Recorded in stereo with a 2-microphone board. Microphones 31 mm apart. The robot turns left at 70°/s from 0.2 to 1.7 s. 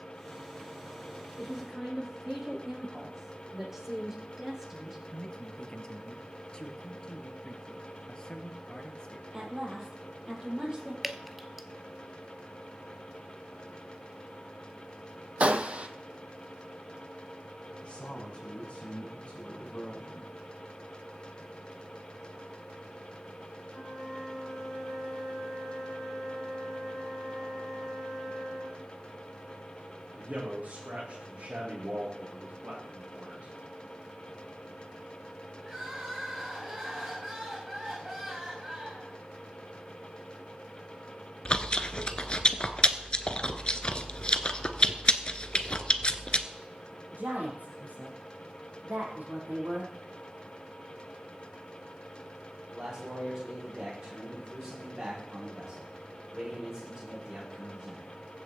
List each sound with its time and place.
1.4 s a woman speaking: 10° left (ahead or behind), 6 m; by 5.0 s 10° right (ahead or behind), 6 m
5.1 s a man speaking: 25° left (ahead or behind), 1.8 m
9.3 s a woman speaking: 25° right (ahead or behind), 4 m
11.0 s dripping: 5° right (ahead or behind), 0.9 m
15.4 s a gunshot: 45° right (ahead or behind), 1.1 m
17.8 s a man speaking: 40° left (ahead or behind), 6 m
23.7 s a flute: 15° left (ahead or behind), 4 m
30.2 s a man speaking: 45° right (ahead or behind), 5 m
35.6 s crying: 15° right (ahead or behind), 7 m
41.5 s chewing: 30° left (ahead or behind), 1.0 m
47.1 s a woman speaking: 70° right (ahead or behind), 4 m
52.7 s a man speaking: 30° right (ahead or behind), 8.5 m